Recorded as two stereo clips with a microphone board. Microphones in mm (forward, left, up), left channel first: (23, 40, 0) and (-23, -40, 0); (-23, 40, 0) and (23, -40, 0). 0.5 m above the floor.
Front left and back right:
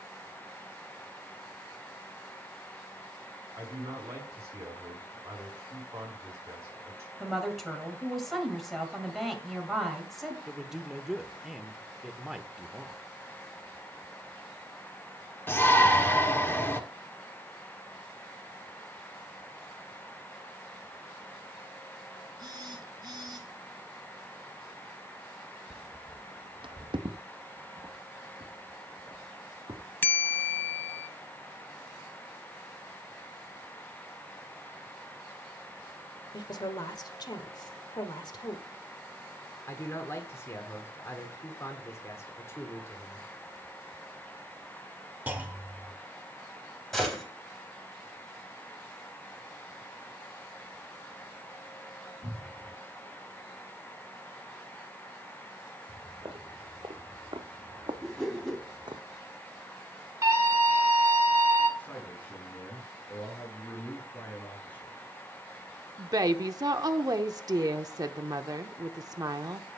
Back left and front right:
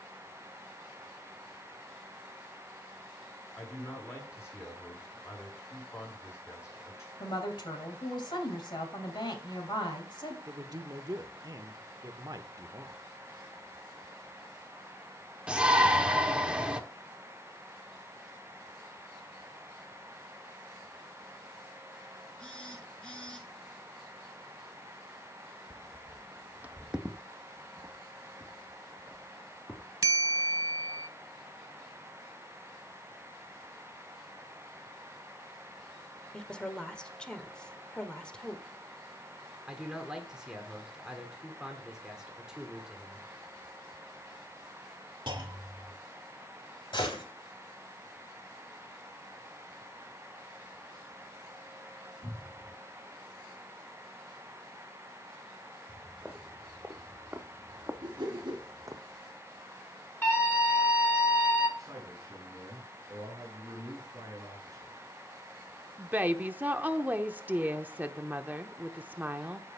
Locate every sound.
3.6 s a man speaking: straight behind, 6 m
7.2 s a woman speaking: 150° left, 2.5 m
10.5 s a man speaking: 35° right, 1.1 m
15.5 s a shout: 10° left, 1.2 m
22.4 s a phone buzzing: 165° right, 6 m
25.7 s footsteps: 95° right, 1.0 m; by 29.8 s 170° right, 3.5 m
30.0 s a bell: 10° right, 0.9 m
36.3 s a woman speaking: 45° left, 1.4 m
39.7 s a man speaking: 20° left, 1.5 m
45.3 s a clunk: 50° right, 1.5 m
46.9 s a gunshot: 145° left, 3.5 m
52.2 s a cupboard door: 170° left, 8 m
55.9 s footsteps: 140° right, 2.5 m; by 59.0 s 105° right, 0.9 m
58.0 s a whoosh: 25° right, 1.7 m
60.2 s a scream: 175° right, 5 m
61.8 s a man speaking: 5° right, 5.5 m
66.0 s a woman speaking: 120° right, 0.9 m